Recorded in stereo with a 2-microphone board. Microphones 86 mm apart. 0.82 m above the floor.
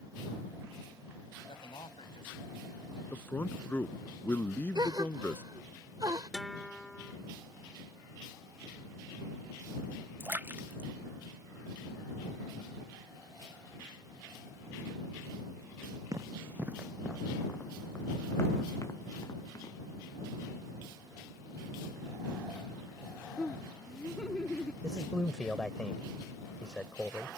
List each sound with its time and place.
1.5 s a man speaking: 80° left
3.1 s a man speaking: 20° left (ahead or behind)
4.8 s a gasp: 55° right (ahead or behind)
6.3 s a guitar: centre (ahead or behind)
10.2 s a splash: 20° right (ahead or behind)
16.1 s running footsteps: 40° right (ahead or behind); by 19.8 s 45° left (ahead or behind)
23.4 s laughter: 10° left (ahead or behind)
24.8 s a man speaking: 10° left (ahead or behind)